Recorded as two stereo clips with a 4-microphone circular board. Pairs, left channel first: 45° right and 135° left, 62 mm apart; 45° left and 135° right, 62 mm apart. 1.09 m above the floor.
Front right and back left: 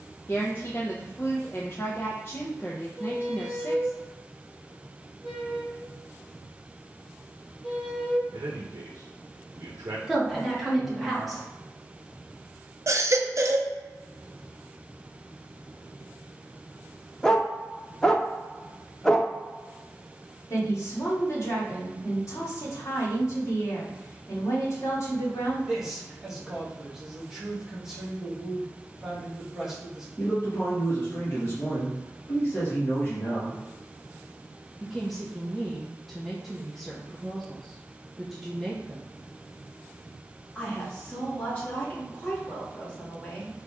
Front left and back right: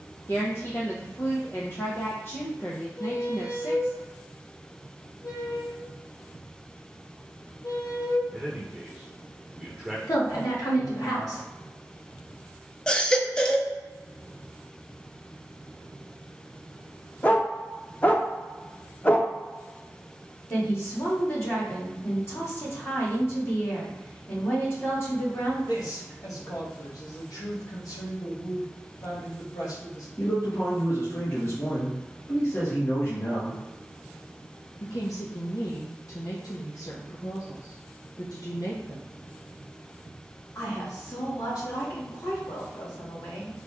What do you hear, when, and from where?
0.3 s a woman speaking: 5° left, 0.7 m
3.0 s a squeak: 45° left, 2 m
8.3 s a man speaking: 125° left, 0.8 m
10.1 s a woman speaking: 50° left, 1.7 m
12.9 s a baby crying: 120° left, 0.5 m
17.2 s a dog barking: 20° left, 0.6 m
20.5 s a woman speaking: 5° right, 2.5 m
25.7 s a man speaking: 55° left, 1.8 m
30.2 s a man speaking: 5° left, 1.7 m
34.8 s a woman speaking: 45° left, 1.0 m
40.5 s a woman speaking: 25° left, 2 m